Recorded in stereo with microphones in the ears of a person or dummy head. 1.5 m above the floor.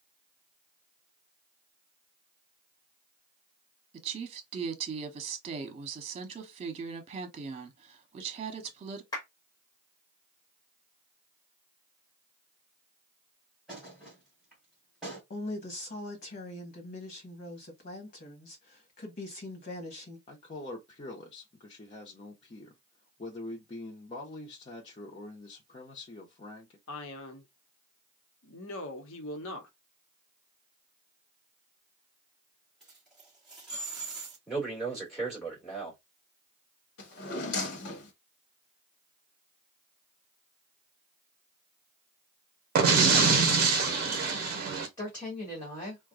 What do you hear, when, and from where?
3.9 s a woman speaking: 40° right (ahead or behind), 0.9 m
9.1 s a clap: 20° left (ahead or behind), 1.7 m
13.7 s a thud: 5° left (ahead or behind), 2.5 m
15.3 s a woman speaking: 50° left (ahead or behind), 1.4 m
20.3 s a man speaking: 35° left (ahead or behind), 0.8 m
26.9 s a man speaking: 75° left (ahead or behind), 1.0 m
32.8 s a dropped coin: 5° left (ahead or behind), 1.6 m
34.5 s a man speaking: 5° left (ahead or behind), 2.5 m
37.0 s a drawer: 65° left (ahead or behind), 1.3 m
42.8 s an explosion: 45° right (ahead or behind), 0.8 m
45.0 s a woman speaking: 20° left (ahead or behind), 1.8 m